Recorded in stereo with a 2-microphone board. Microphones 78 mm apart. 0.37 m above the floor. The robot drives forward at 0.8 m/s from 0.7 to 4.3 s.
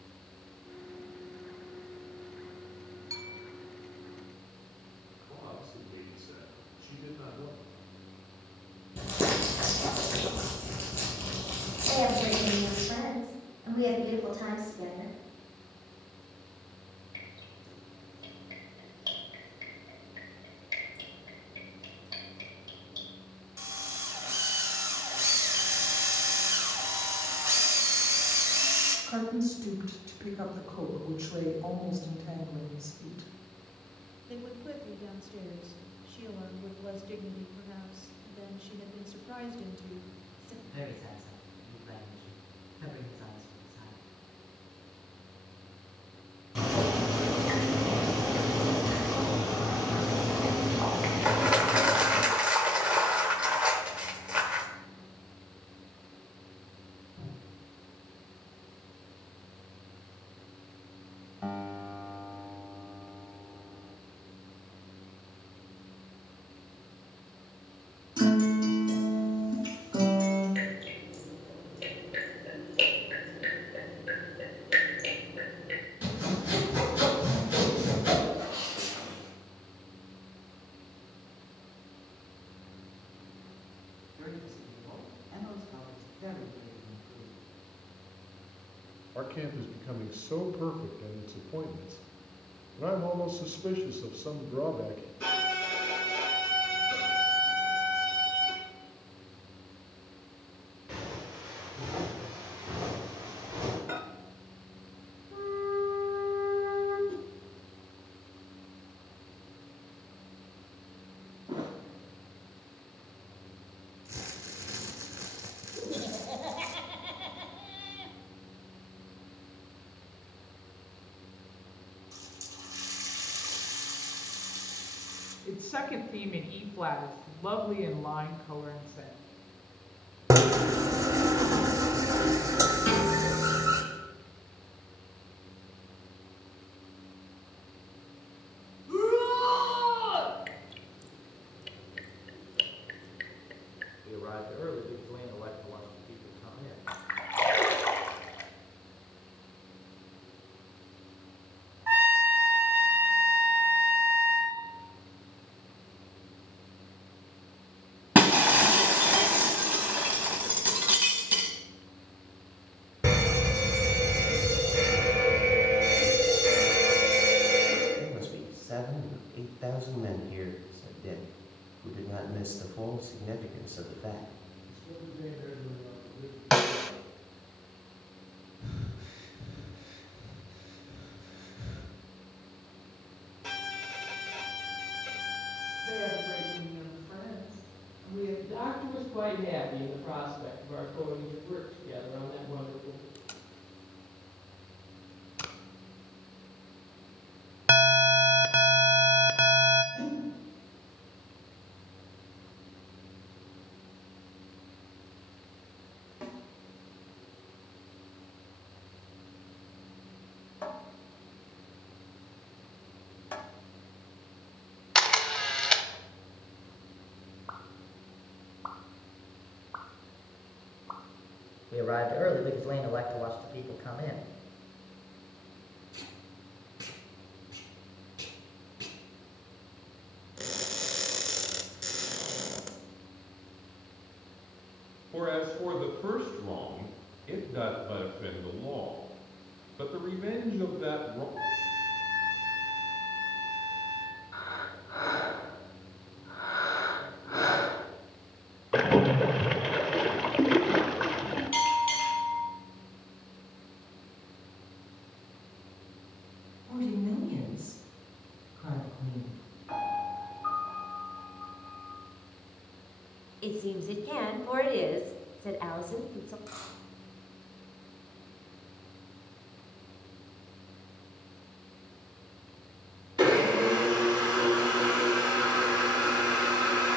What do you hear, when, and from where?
3.1 s a bell: 50° right (ahead or behind), 1.2 m; by 3.4 s 65° right (ahead or behind), 1.0 m
5.2 s a man speaking: 70° right (ahead or behind), 3 m
9.0 s crumpling: 25° left (ahead or behind), 4 m
11.9 s a woman speaking: 60° right (ahead or behind), 2.5 m
17.1 s dripping: 60° right (ahead or behind), 3.5 m
23.6 s a drill: 35° right (ahead or behind), 1.1 m
29.1 s a woman speaking: 40° right (ahead or behind), 2.0 m
34.3 s a woman speaking: 10° right (ahead or behind), 1.0 m
40.6 s a man speaking: 55° right (ahead or behind), 3 m
46.5 s boiling: 5° right (ahead or behind), 3.5 m
51.2 s crushing: 15° right (ahead or behind), 0.9 m
57.2 s a cupboard door: 65° right (ahead or behind), 3.5 m
61.4 s a guitar: 20° right (ahead or behind), 0.8 m
68.2 s a guitar: 75° right (ahead or behind), 3 m
70.5 s dripping: 5° right (ahead or behind), 4 m
76.0 s sawing: 20° right (ahead or behind), 4 m
78.3 s a sneeze: 50° right (ahead or behind), 2 m
84.2 s a man speaking: 60° right (ahead or behind), 3 m
89.2 s a man speaking: 20° right (ahead or behind), 0.9 m
95.2 s a violin: 20° left (ahead or behind), 4 m
100.9 s footsteps: 5° right (ahead or behind), 2.5 m; by 103.8 s 35° right (ahead or behind), 3.5 m
103.9 s a microwave: 30° right (ahead or behind), 0.8 m
105.3 s a flute: 80° right, 1.1 m
107.1 s a whoosh: 20° left (ahead or behind), 0.6 m
111.5 s a thud: 80° right, 1.0 m
114.0 s crumpling: 40° right (ahead or behind), 0.9 m
115.8 s laughter: 15° right (ahead or behind), 1.1 m
122.1 s a running tap: 45° right (ahead or behind), 0.9 m
125.5 s a woman speaking: 20° left (ahead or behind), 0.9 m
130.3 s a drill: 45° right (ahead or behind), 0.7 m
132.8 s a piano: 20° left (ahead or behind), 5 m
138.9 s a shout: 15° left (ahead or behind), 3.5 m
140.5 s dripping: 5° left (ahead or behind), 0.6 m
144.1 s a man speaking: 20° left (ahead or behind), 1.2 m
146.9 s a splash: 25° left (ahead or behind), 0.8 m
151.9 s a trumpet: 30° right (ahead or behind), 0.8 m
158.2 s breaking glass: 20° right (ahead or behind), 1.0 m
163.0 s a fire alarm: 35° right (ahead or behind), 2.5 m
168.0 s a man speaking: 30° right (ahead or behind), 1.6 m
174.6 s a man speaking: 15° right (ahead or behind), 4.5 m
176.5 s a snare drum: centre (ahead or behind), 0.5 m
178.6 s breathing: 5° left (ahead or behind), 4.5 m
183.4 s a violin: 5° left (ahead or behind), 0.6 m
185.8 s a woman speaking: 25° right (ahead or behind), 3.5 m
188.4 s a woman speaking: 10° left (ahead or behind), 4 m
193.2 s tape being pulled: 25° left (ahead or behind), 0.6 m
197.7 s an alarm: 25° right (ahead or behind), 0.5 m
199.9 s a whoosh: centre (ahead or behind), 2.5 m
206.2 s a snare drum: 15° right (ahead or behind), 0.9 m
210.6 s a cupboard door: 25° left (ahead or behind), 0.6 m
214.9 s a camera shutter: 10° left (ahead or behind), 0.5 m
217.5 s a pop: 15° right (ahead or behind), 0.6 m
221.7 s a man speaking: 25° left (ahead or behind), 1.6 m
225.9 s tape being pulled: 65° right (ahead or behind), 1.1 m
230.4 s crushing: 5° left (ahead or behind), 0.8 m
235.1 s a man speaking: 20° right (ahead or behind), 1.3 m
241.4 s a trumpet: 60° right (ahead or behind), 1.0 m
244.3 s breathing: 40° left (ahead or behind), 0.9 m
248.7 s a splash: 5° left (ahead or behind), 0.7 m
251.5 s a bell: 15° left (ahead or behind), 3 m
256.7 s a woman speaking: 20° right (ahead or behind), 4.5 m
259.7 s a piano: 5° right (ahead or behind), 4 m
263.4 s a woman speaking: 20° left (ahead or behind), 1.0 m
266.5 s a dropped coin: centre (ahead or behind), 4 m
273.2 s a blender: 80° right, 3.5 m